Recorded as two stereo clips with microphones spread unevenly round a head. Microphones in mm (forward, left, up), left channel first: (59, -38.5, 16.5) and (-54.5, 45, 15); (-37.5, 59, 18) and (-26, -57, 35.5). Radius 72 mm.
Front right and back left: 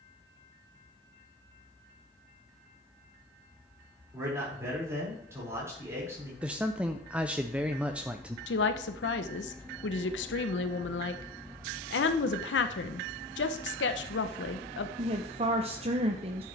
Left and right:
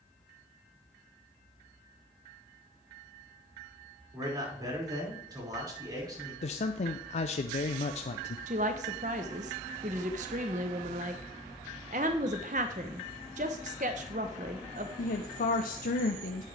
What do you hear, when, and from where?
4.1 s a man speaking: 145° right, 5.5 m
6.4 s a man speaking: 60° left, 0.5 m
8.5 s a woman speaking: 45° right, 0.8 m
15.0 s a woman speaking: 95° left, 0.8 m